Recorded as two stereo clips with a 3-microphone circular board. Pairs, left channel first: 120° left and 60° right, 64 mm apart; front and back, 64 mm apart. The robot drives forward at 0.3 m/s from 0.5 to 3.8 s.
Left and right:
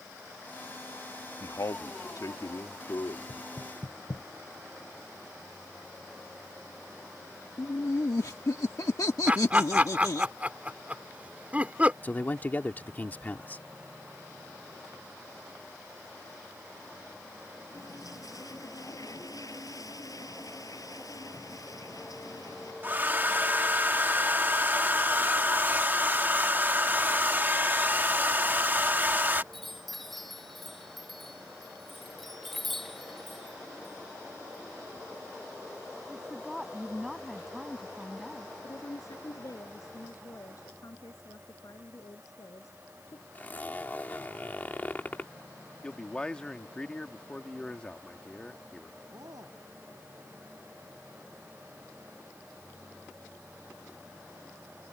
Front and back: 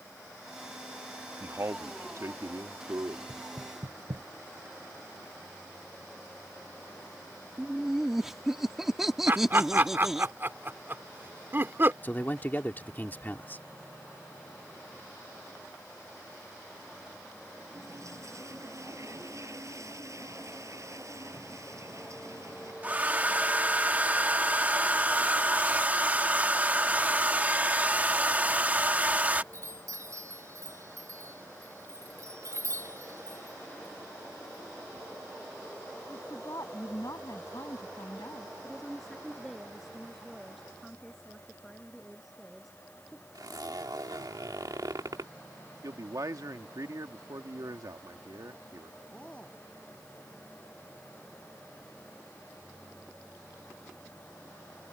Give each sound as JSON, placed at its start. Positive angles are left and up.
{"t": 1.4, "sound": "a man speaking", "azimuth_deg": 140}
{"t": 3.3, "sound": "knocking", "azimuth_deg": 150}
{"t": 7.6, "sound": "laughter", "azimuth_deg": 95}
{"t": 9.3, "sound": "laughter", "azimuth_deg": -125}
{"t": 12.0, "sound": "a man speaking", "azimuth_deg": 60}
{"t": 17.7, "sound": "a toilet flushing", "azimuth_deg": 145}
{"t": 22.8, "sound": "a hair dryer", "azimuth_deg": -115}
{"t": 29.5, "sound": "a chime", "azimuth_deg": -150}
{"t": 36.1, "sound": "a woman speaking", "azimuth_deg": 25}
{"t": 38.6, "sound": "a woman speaking", "azimuth_deg": 90}
{"t": 43.4, "sound": "a zipper", "azimuth_deg": 180}
{"t": 45.8, "sound": "a man speaking", "azimuth_deg": -165}
{"t": 49.1, "sound": "a man speaking", "azimuth_deg": -70}